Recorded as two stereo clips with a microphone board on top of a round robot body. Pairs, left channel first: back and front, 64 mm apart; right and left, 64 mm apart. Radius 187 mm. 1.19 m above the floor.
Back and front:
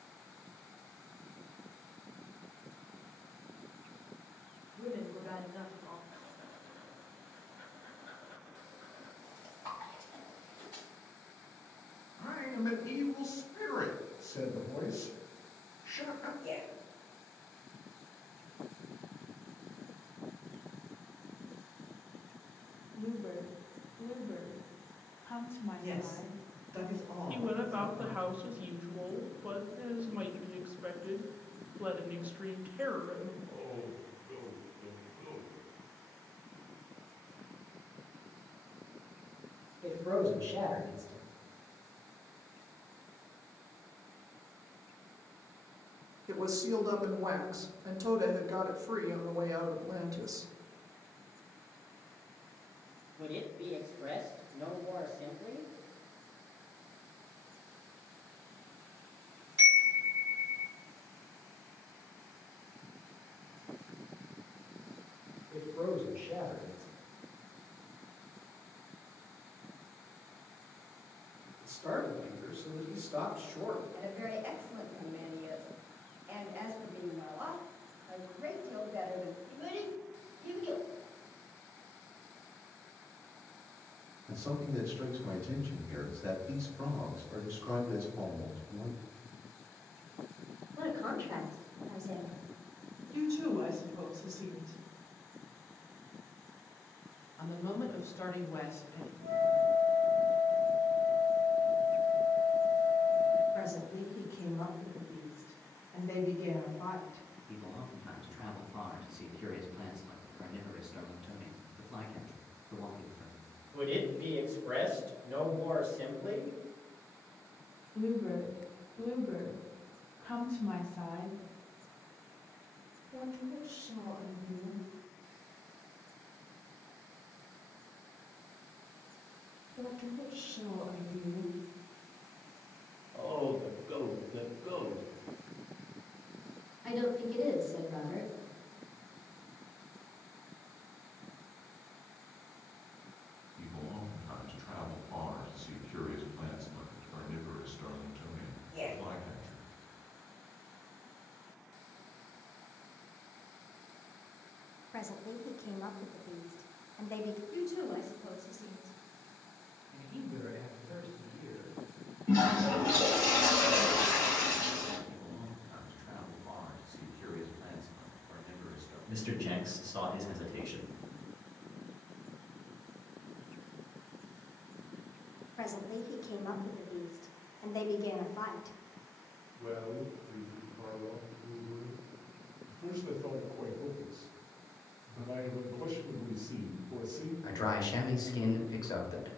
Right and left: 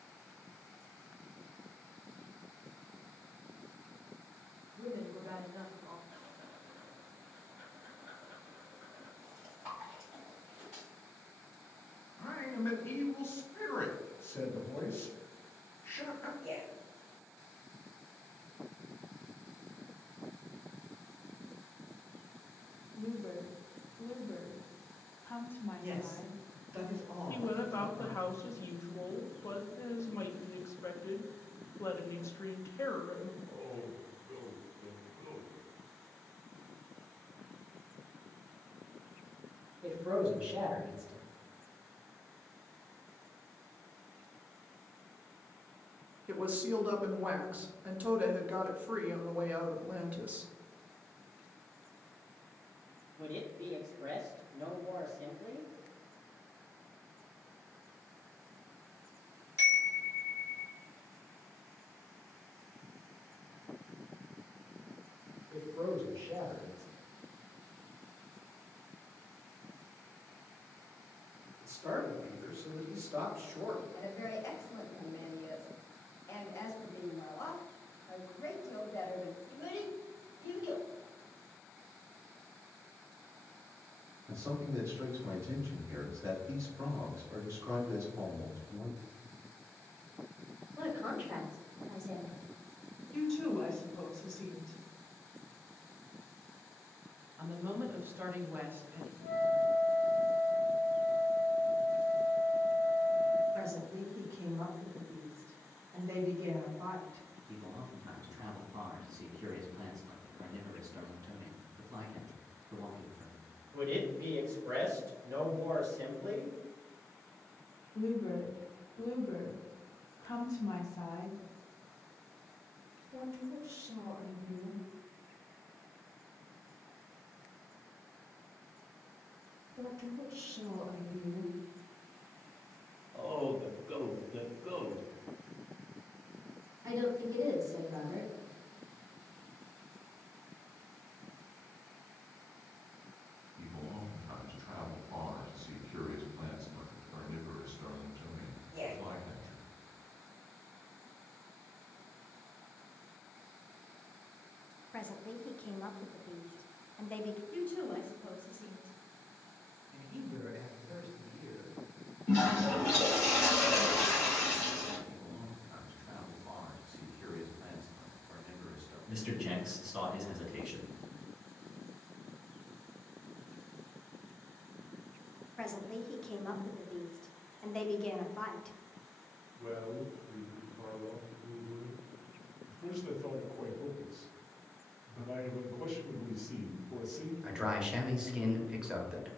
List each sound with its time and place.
4.8 s a woman speaking: 95° left, 1.0 m
6.1 s breathing: 20° left, 1.6 m
12.2 s a man speaking: 140° right, 0.8 m
16.4 s a man speaking: 55° left, 1.7 m
23.0 s a woman speaking: 135° right, 0.6 m
25.8 s a man speaking: 45° left, 1.1 m
27.3 s a woman speaking: 60° right, 0.6 m
33.4 s a man speaking: 70° left, 1.4 m
39.8 s a man speaking: 25° left, 1.7 m
46.3 s a woman speaking: 25° left, 0.6 m
53.2 s a man speaking: 75° left, 1.7 m
59.6 s a chime: 50° left, 1.9 m
65.5 s a man speaking: 65° left, 1.6 m
71.6 s a man speaking: 50° left, 1.8 m
73.9 s a woman speaking: 55° right, 0.9 m
79.5 s a child speaking: 95° right, 0.9 m
84.3 s a man speaking: 50° left, 1.5 m
90.8 s a woman speaking: 35° left, 1.9 m
93.1 s a woman speaking: 10° left, 1.1 m
97.4 s a woman speaking: 140° left, 0.8 m
99.2 s a flute: 60° left, 1.3 m
103.5 s a woman speaking: 130° left, 0.5 m
107.5 s a man speaking: 80° left, 1.5 m
113.7 s a man speaking: 65° left, 1.4 m
118.0 s a woman speaking: 105° right, 0.5 m
123.0 s a woman speaking: 45° left, 0.7 m
129.7 s a woman speaking: 65° left, 1.6 m
133.1 s a man speaking: 25° left, 1.7 m
136.8 s a woman speaking: 85° left, 1.2 m
143.6 s a man speaking: 100° left, 1.0 m
148.7 s a man speaking: 95° left, 1.1 m
154.9 s a woman speaking: 145° right, 0.5 m
157.5 s a woman speaking: 150° right, 0.8 m
159.9 s a man speaking: 35° left, 1.3 m
162.3 s a toilet flushing: 150° right, 1.1 m
165.1 s a man speaking: 30° left, 1.9 m
169.1 s a man speaking: 15° left, 1.5 m
175.6 s a woman speaking: 165° right, 0.7 m
179.6 s a man speaking: 50° left, 1.3 m
182.7 s a man speaking: 5° left, 1.1 m
187.4 s a man speaking: 170° left, 0.7 m